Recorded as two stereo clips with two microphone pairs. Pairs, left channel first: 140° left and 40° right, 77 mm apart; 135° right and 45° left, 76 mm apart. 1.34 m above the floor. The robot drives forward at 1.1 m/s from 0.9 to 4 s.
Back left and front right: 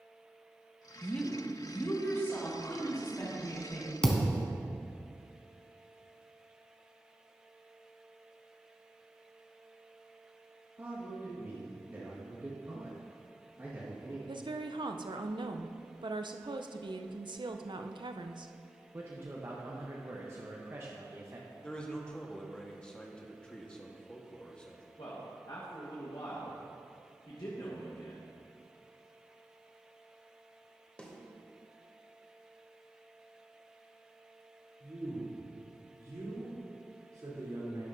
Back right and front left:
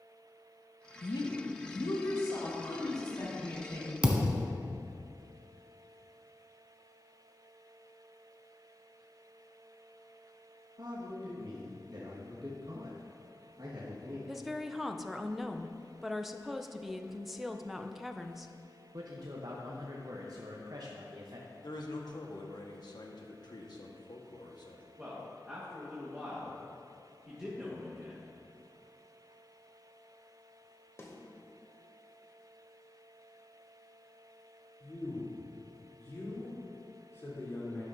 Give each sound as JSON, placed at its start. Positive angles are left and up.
{"t": 1.0, "sound": "a woman speaking", "azimuth_deg": -145, "distance_m": 0.9}
{"t": 4.0, "sound": "a thud", "azimuth_deg": 85, "distance_m": 1.3}
{"t": 10.8, "sound": "a man speaking", "azimuth_deg": 20, "distance_m": 1.6}
{"t": 14.3, "sound": "a woman speaking", "azimuth_deg": -40, "distance_m": 0.6}
{"t": 18.9, "sound": "a man speaking", "azimuth_deg": 10, "distance_m": 0.9}
{"t": 21.6, "sound": "a man speaking", "azimuth_deg": -145, "distance_m": 1.2}
{"t": 25.0, "sound": "a man speaking", "azimuth_deg": 120, "distance_m": 1.4}
{"t": 31.0, "sound": "a snare drum", "azimuth_deg": -160, "distance_m": 1.3}
{"t": 34.8, "sound": "a man speaking", "azimuth_deg": -80, "distance_m": 3.0}